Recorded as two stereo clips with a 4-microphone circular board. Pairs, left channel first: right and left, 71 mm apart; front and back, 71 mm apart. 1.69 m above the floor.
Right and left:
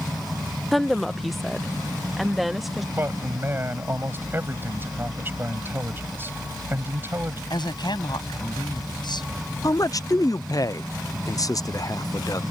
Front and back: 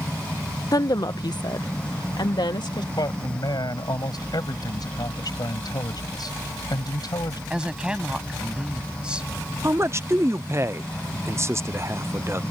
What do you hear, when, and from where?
0.7 s a woman speaking: 5° right; by 2.8 s straight ahead
2.9 s a man speaking: 30° left
7.5 s a woman speaking: 100° right
9.6 s a man speaking: 125° right